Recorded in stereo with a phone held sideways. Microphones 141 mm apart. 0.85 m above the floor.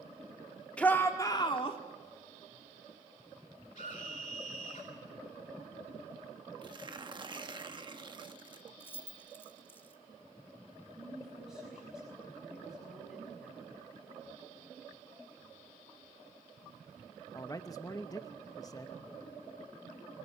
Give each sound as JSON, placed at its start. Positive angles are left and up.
{"t": 0.8, "sound": "a shout", "side_deg": 10, "distance_m": 2.5}
{"t": 3.8, "sound": "a scream", "side_deg": 65, "distance_m": 2.5}
{"t": 6.6, "sound": "tearing paper", "side_deg": -35, "distance_m": 1.3}
{"t": 8.8, "sound": "keys jangling", "side_deg": 15, "distance_m": 1.5}
{"t": 10.9, "sound": "a woman speaking", "side_deg": -5, "distance_m": 6.5}
{"t": 17.3, "sound": "a man speaking", "side_deg": 25, "distance_m": 0.9}